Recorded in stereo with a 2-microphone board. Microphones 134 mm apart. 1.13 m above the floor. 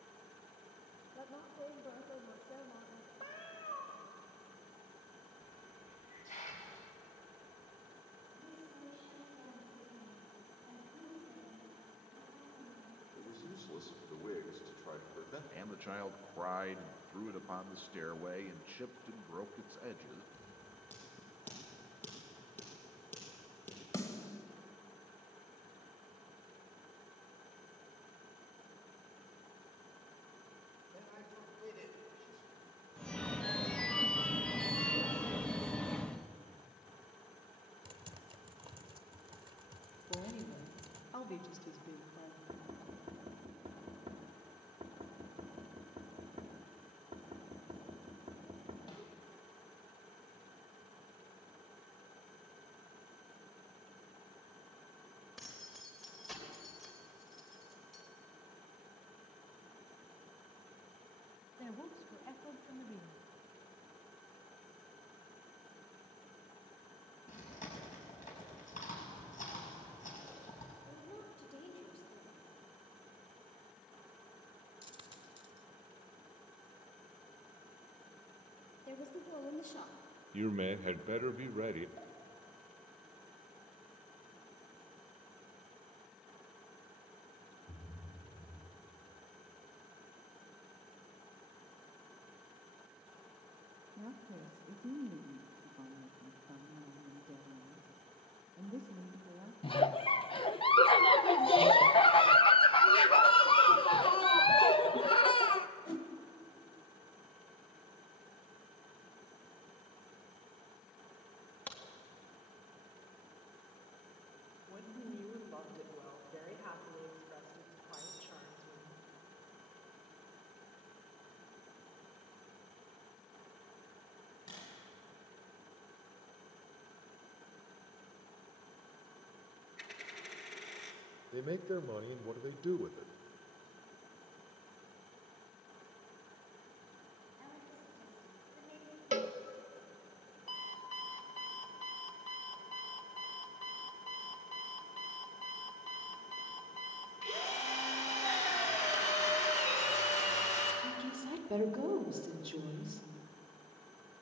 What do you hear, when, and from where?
1.1 s a woman speaking: 35° left (ahead or behind), 1.9 m
3.2 s a cat meowing: 45° left (ahead or behind), 2.5 m
5.4 s a hiss: 75° left (ahead or behind), 2.5 m
8.3 s a woman speaking: 25° right (ahead or behind), 8 m
13.2 s a man speaking: 30° left (ahead or behind), 3 m
15.5 s a man speaking: 15° right (ahead or behind), 0.9 m
20.3 s scissors: 15° left (ahead or behind), 7 m
23.9 s a snare drum: 25° left (ahead or behind), 2 m
30.9 s a man speaking: centre (ahead or behind), 5 m
33.0 s a phone ringing: 5° left (ahead or behind), 0.8 m
37.9 s typing on a keyboard: 40° right (ahead or behind), 0.9 m
40.1 s a woman speaking: 65° left (ahead or behind), 2 m
42.5 s knocking: 50° right (ahead or behind), 1.8 m
48.9 s a snare drum: 35° left (ahead or behind), 5 m
55.4 s keys jangling: centre (ahead or behind), 4 m
61.6 s a woman speaking: 20° left (ahead or behind), 1.3 m
67.3 s chewing: 75° left (ahead or behind), 5.5 m
70.8 s a woman speaking: 50° left (ahead or behind), 3.5 m
74.8 s a dropped coin: 40° right (ahead or behind), 1.5 m
78.9 s a woman speaking: 75° left (ahead or behind), 2.5 m
80.3 s a man speaking: 60° right (ahead or behind), 0.6 m
82.0 s a pop: 70° left (ahead or behind), 6.5 m
87.7 s a thud: 70° left (ahead or behind), 5 m
94.0 s a woman speaking: 30° right (ahead or behind), 1.2 m
99.6 s a giggle: 40° left (ahead or behind), 0.5 m
105.8 s a whoosh: 35° left (ahead or behind), 2 m
111.7 s a crack: 15° left (ahead or behind), 2 m
114.7 s a woman speaking: 10° left (ahead or behind), 3.5 m
117.9 s cutlery clinking: 30° right (ahead or behind), 2 m
124.5 s a camera shutter: 35° left (ahead or behind), 6.5 m
129.8 s a dropped coin: centre (ahead or behind), 3 m
131.3 s a man speaking: 35° right (ahead or behind), 0.6 m
137.4 s a woman speaking: 15° right (ahead or behind), 6.5 m
139.1 s a cowbell: 70° right (ahead or behind), 1.1 m
140.5 s an alarm clock: 65° left (ahead or behind), 1.5 m
147.2 s a drill: 65° left (ahead or behind), 5 m
150.8 s a woman speaking: 40° right (ahead or behind), 2.5 m